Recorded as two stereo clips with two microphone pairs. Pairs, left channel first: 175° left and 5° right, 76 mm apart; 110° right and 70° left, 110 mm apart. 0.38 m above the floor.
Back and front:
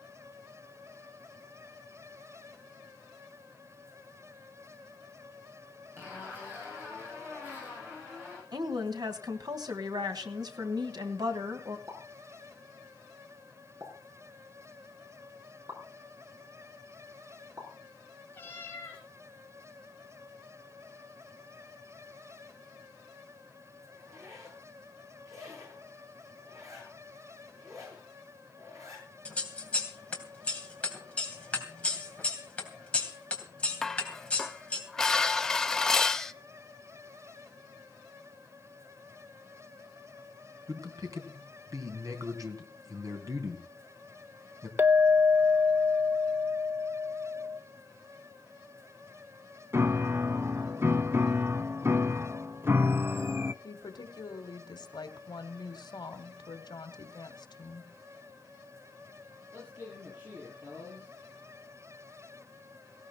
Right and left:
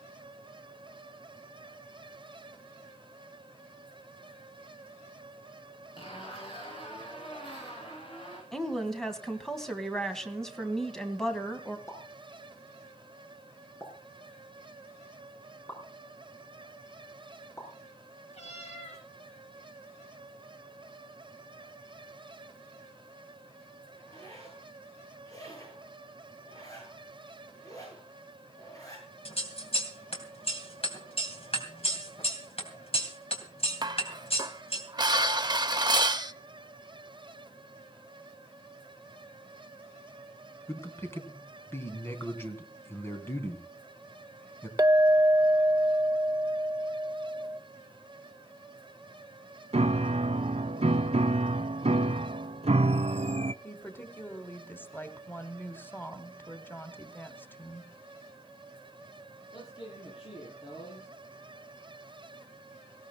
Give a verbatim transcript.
England has compulsory rations for meat and butter or Could the picket be negligent in their duty? If we particularly dislike one new song to a jaunty dance tune. Let's give him a cheer, fellas.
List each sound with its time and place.
6.0 s a zipper: 70° right, 9 m
8.5 s a woman speaking: 25° right, 2.5 m
11.9 s a pop: 45° right, 4.5 m
18.3 s a cat meowing: 125° right, 5 m
23.9 s a zipper: 55° right, 9 m
29.2 s scissors: 115° right, 3 m
33.8 s dishes clattering: 95° left, 0.7 m
40.7 s a man speaking: 45° right, 3.5 m
44.8 s a clink: 35° left, 0.8 m
49.7 s a piano: 50° left, 0.5 m
53.6 s a woman speaking: straight behind, 1.8 m
59.5 s a man speaking: 70° right, 10 m